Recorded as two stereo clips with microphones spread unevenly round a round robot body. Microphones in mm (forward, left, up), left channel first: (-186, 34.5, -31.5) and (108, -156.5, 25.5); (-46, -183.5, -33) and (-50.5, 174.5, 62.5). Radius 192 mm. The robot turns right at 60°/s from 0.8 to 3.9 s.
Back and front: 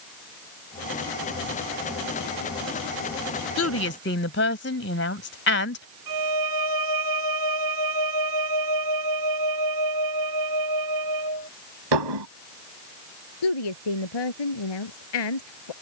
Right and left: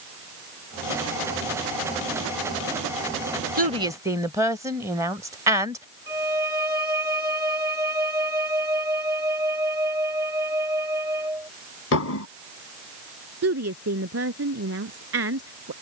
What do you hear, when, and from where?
3.6 s a woman speaking: 165° left; by 5.9 s 175° right
6.1 s a violin: 10° left
11.9 s dishes clattering: 45° right
13.4 s a woman speaking: 145° left